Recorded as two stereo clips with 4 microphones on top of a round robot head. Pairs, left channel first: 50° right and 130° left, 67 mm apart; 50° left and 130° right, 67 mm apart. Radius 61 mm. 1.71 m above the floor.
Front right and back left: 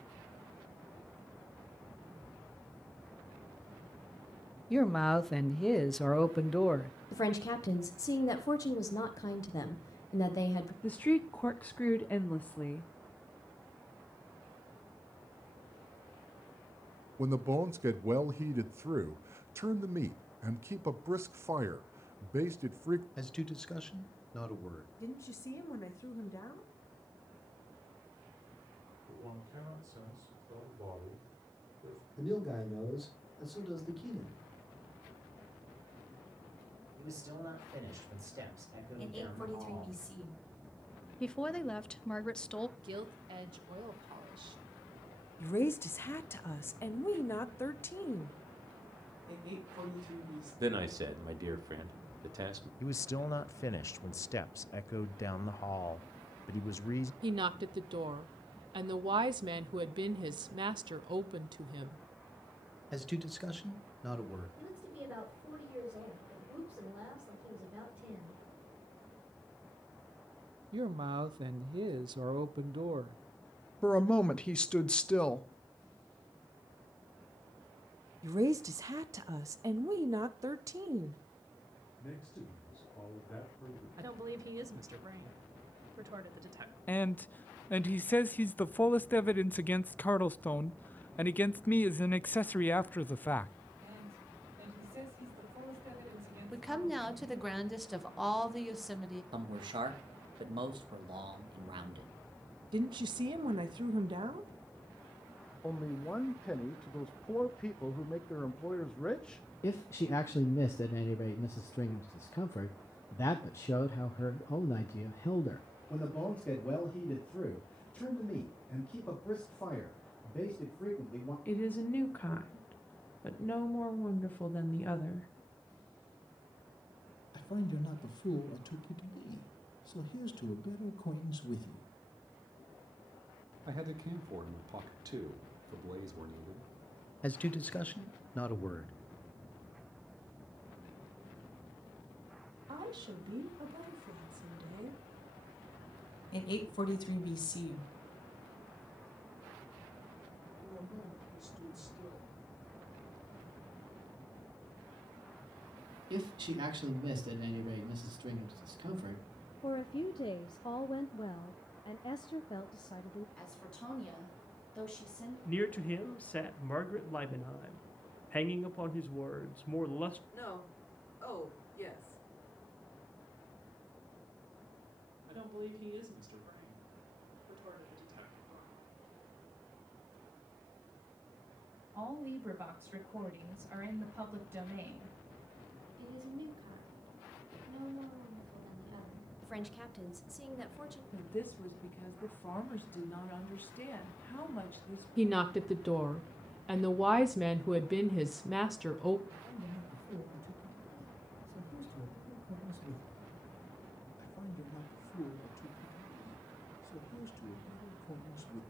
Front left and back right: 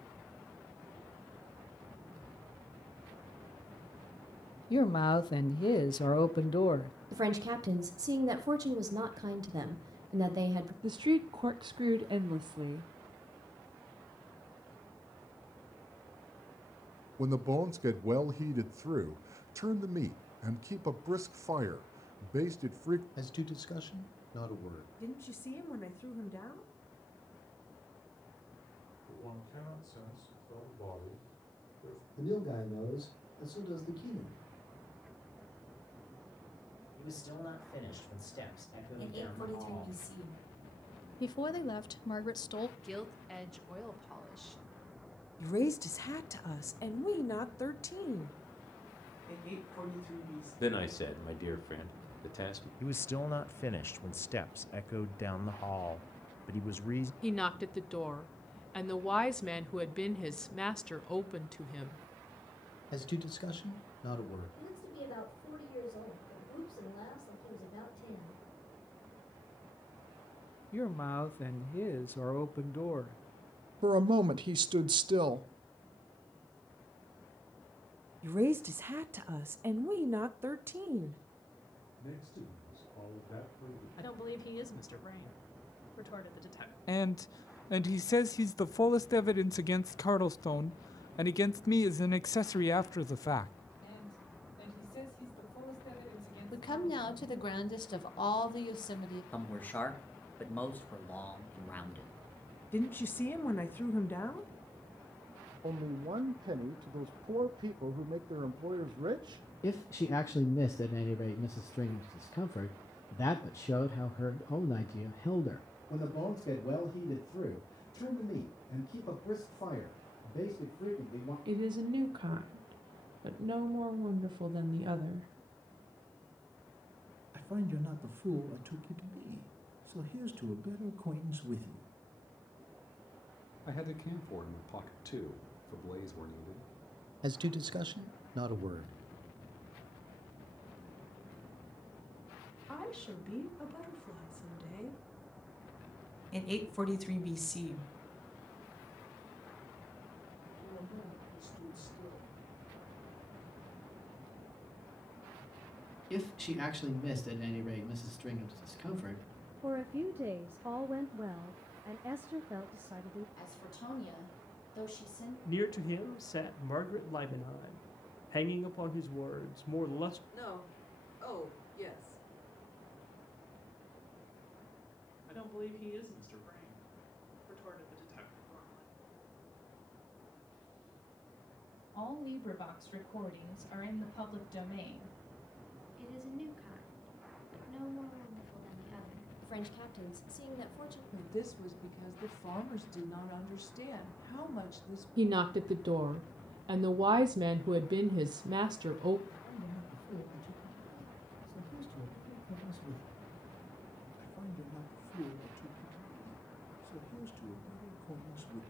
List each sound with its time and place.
4.7 s a man speaking: 35° left, 0.9 m
7.1 s a woman speaking: 95° right, 1.4 m
10.8 s a woman speaking: 120° right, 0.6 m
17.2 s a man speaking: 175° right, 0.7 m
23.2 s a man speaking: 30° left, 1.6 m
25.0 s a woman speaking: straight ahead, 4 m
29.1 s a man speaking: 85° left, 8 m
32.1 s a man speaking: 35° left, 6.5 m
37.0 s a man speaking: 85° left, 8 m
39.0 s a woman speaking: 30° left, 8 m
41.2 s a woman speaking: 25° left, 0.8 m
42.8 s a woman speaking: 140° left, 1.9 m
45.4 s a woman speaking: 5° left, 1.2 m
49.3 s a woman speaking: 110° left, 4.5 m
50.6 s a man speaking: 90° left, 1.9 m
52.8 s a man speaking: 5° right, 0.6 m
57.2 s a woman speaking: 135° left, 0.9 m
62.9 s a man speaking: 40° left, 2.0 m
64.6 s a woman speaking: 60° left, 8 m
70.7 s a man speaking: 115° left, 0.8 m
73.8 s a woman speaking: 130° right, 0.9 m
78.2 s a woman speaking: 175° left, 0.8 m
82.0 s a man speaking: 20° left, 5 m
84.0 s a woman speaking: 85° left, 1.6 m
86.9 s a man speaking: 15° left, 0.5 m
93.8 s a man speaking: 75° left, 9 m
96.5 s a woman speaking: 40° left, 1.7 m
99.3 s a man speaking: 120° left, 2.5 m
102.7 s a woman speaking: 115° left, 1.6 m
105.6 s a man speaking: 130° right, 0.7 m
109.6 s a man speaking: straight ahead, 1.0 m
115.9 s a man speaking: 20° left, 3.5 m
121.5 s a woman speaking: 120° right, 1.2 m
127.3 s a man speaking: 70° right, 2.5 m
133.7 s a man speaking: 90° left, 1.9 m
137.2 s a man speaking: 125° right, 0.9 m
142.7 s a woman speaking: 130° left, 4 m
146.3 s a woman speaking: 35° right, 2.5 m
150.6 s a woman speaking: 45° left, 8.5 m
156.1 s a man speaking: 140° left, 4 m
159.6 s a woman speaking: 75° right, 0.6 m
163.4 s a woman speaking: 25° left, 3.5 m
165.4 s a man speaking: 20° left, 1.6 m
170.3 s a woman speaking: 10° left, 6.5 m
175.3 s a woman speaking: 120° left, 4.5 m
181.9 s a woman speaking: 70° left, 10 m
186.0 s a woman speaking: 150° left, 5 m
189.4 s a woman speaking: 40° left, 2.0 m
191.1 s a woman speaking: 15° left, 3 m
195.2 s a woman speaking: 145° right, 0.8 m
199.3 s a man speaking: 75° left, 8.5 m
204.2 s a man speaking: 5° right, 3.5 m